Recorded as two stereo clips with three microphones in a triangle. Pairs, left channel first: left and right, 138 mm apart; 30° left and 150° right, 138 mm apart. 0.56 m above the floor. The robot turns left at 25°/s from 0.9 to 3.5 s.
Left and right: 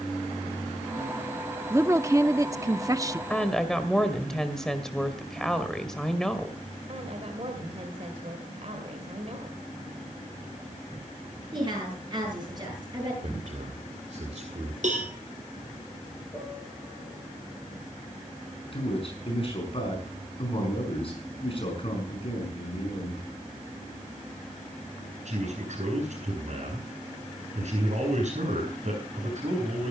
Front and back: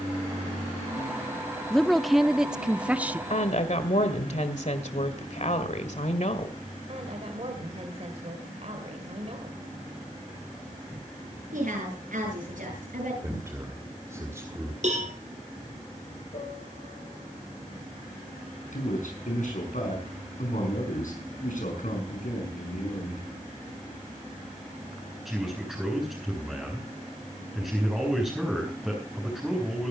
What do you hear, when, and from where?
1.7 s a woman speaking: 55° right, 0.6 m; by 3.2 s 90° right, 0.6 m
3.3 s a woman speaking: 10° left, 2.0 m; by 6.6 s 5° left, 2.0 m
6.9 s a woman speaking: 120° right, 2.5 m
11.5 s a woman speaking: 150° right, 9.5 m
13.2 s a man speaking: 85° right, 2.5 m
14.8 s a cowbell: 120° right, 5 m
16.3 s a piano: 15° left, 8 m
18.7 s a man speaking: 45° left, 5.5 m
25.2 s a man speaking: 65° right, 5 m